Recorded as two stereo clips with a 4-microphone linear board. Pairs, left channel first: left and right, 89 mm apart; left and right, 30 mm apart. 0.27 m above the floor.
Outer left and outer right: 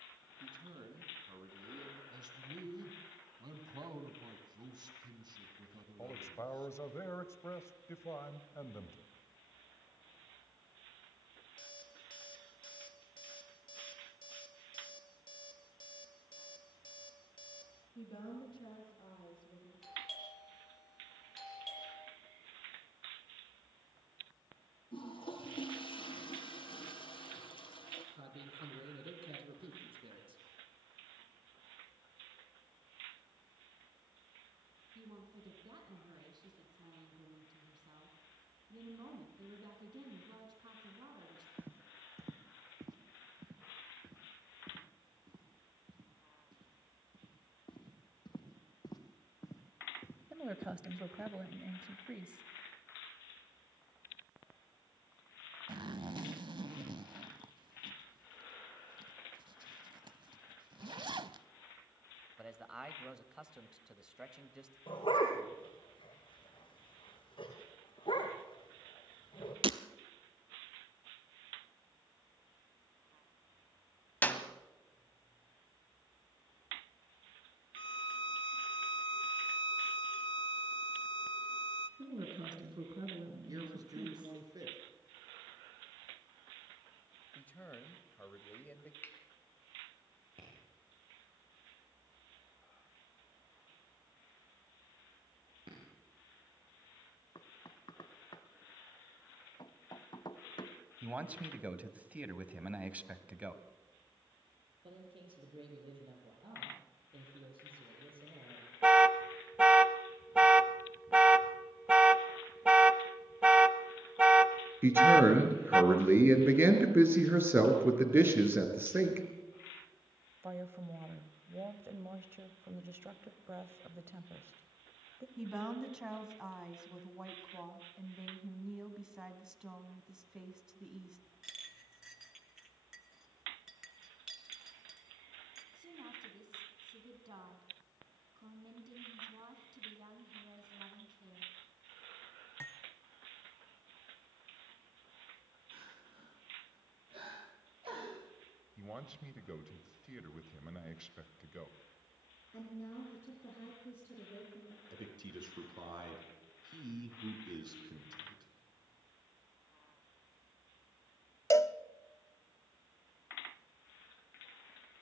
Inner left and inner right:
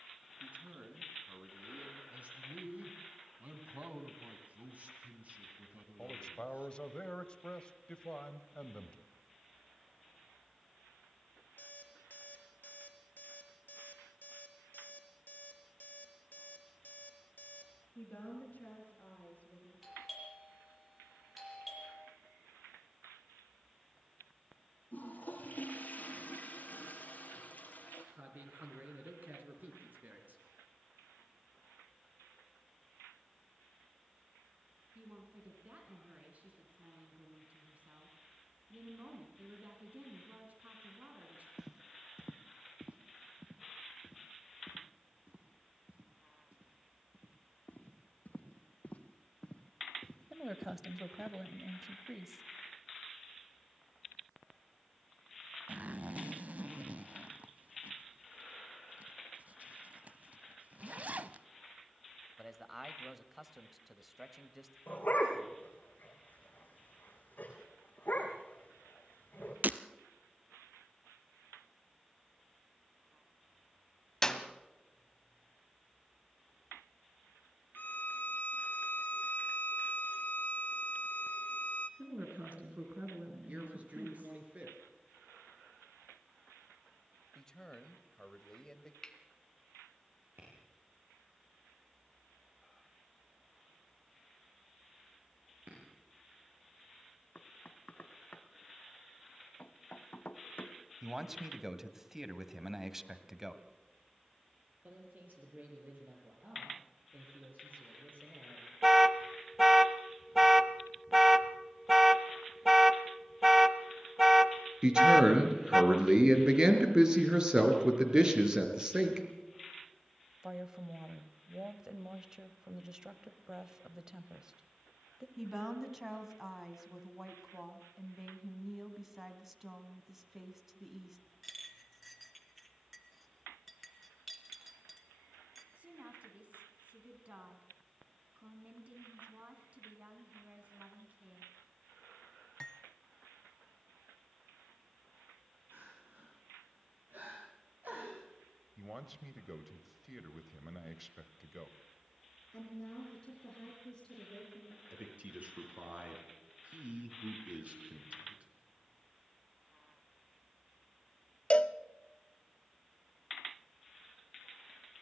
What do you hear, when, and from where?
0.4 s a man speaking: 60° right (ahead or behind), 3.5 m
2.1 s a man speaking: 55° right (ahead or behind), 2 m
6.0 s a man speaking: 30° left (ahead or behind), 1.4 m
11.6 s an alarm clock: 75° left (ahead or behind), 2.5 m
17.9 s a woman speaking: 60° left (ahead or behind), 6.5 m
19.8 s a doorbell: centre (ahead or behind), 8.5 m
24.9 s a toilet flushing: 70° left (ahead or behind), 3 m
28.1 s a man speaking: 75° right (ahead or behind), 4.5 m
35.0 s a woman speaking: 55° right (ahead or behind), 3 m
41.6 s footsteps: 20° right (ahead or behind), 0.7 m; by 48.7 s 60° right (ahead or behind), 4 m
47.7 s footsteps: 65° left (ahead or behind), 2.5 m; by 51.3 s 10° right (ahead or behind), 1.5 m
50.3 s a woman speaking: 10° right (ahead or behind), 1.2 m
55.7 s a zipper: 60° right (ahead or behind), 0.6 m
62.4 s a man speaking: 10° right (ahead or behind), 1.2 m
64.9 s a dog barking: 65° left (ahead or behind), 4.5 m
69.6 s breaking glass: 80° right, 0.8 m
74.2 s a clap: 20° left (ahead or behind), 1.5 m
77.8 s a violin: 70° left (ahead or behind), 1.1 m
82.0 s a woman speaking: 60° right (ahead or behind), 3 m
83.5 s a man speaking: 45° right (ahead or behind), 4.5 m
87.3 s a man speaking: 20° left (ahead or behind), 1.3 m
89.0 s cutlery clinking: 25° left (ahead or behind), 1.8 m
90.4 s tapping: 80° right, 9 m
97.3 s knocking: 60° left (ahead or behind), 1.1 m
101.0 s a man speaking: 15° right (ahead or behind), 1.6 m
104.8 s a man speaking: 75° right (ahead or behind), 6.5 m
108.8 s an alarm: 10° right (ahead or behind), 1.1 m
114.8 s a man speaking: 25° right (ahead or behind), 3.5 m
120.4 s a woman speaking: 25° right (ahead or behind), 1.2 m
125.4 s a woman speaking: 10° right (ahead or behind), 2.5 m
131.4 s a clink: 5° right (ahead or behind), 2 m
135.8 s a woman speaking: 55° right (ahead or behind), 3 m
142.6 s cutlery clinking: 25° left (ahead or behind), 1.0 m
145.7 s crying: 85° right, 7.5 m
148.8 s a man speaking: 10° right (ahead or behind), 1.2 m
152.5 s a woman speaking: 25° left (ahead or behind), 4 m
154.9 s a man speaking: 55° right (ahead or behind), 4.5 m
161.5 s a cowbell: 40° left (ahead or behind), 0.6 m